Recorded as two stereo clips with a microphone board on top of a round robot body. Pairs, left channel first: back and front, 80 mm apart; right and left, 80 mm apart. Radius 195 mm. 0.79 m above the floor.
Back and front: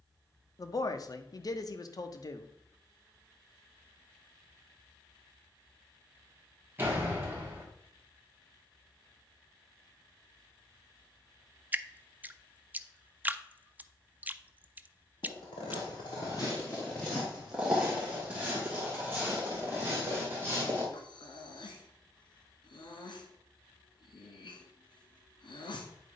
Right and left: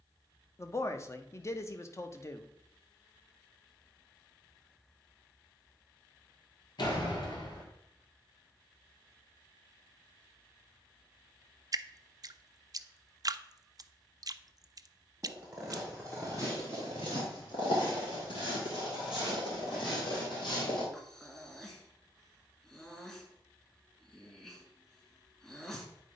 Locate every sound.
0.6 s a man speaking: 145° right, 0.9 m
6.8 s a door slam: 65° right, 1.7 m
11.7 s dripping: 65° left, 0.6 m
15.2 s footsteps: 160° left, 1.0 m; by 20.8 s 65° right, 3 m
20.9 s breathing: 170° right, 1.7 m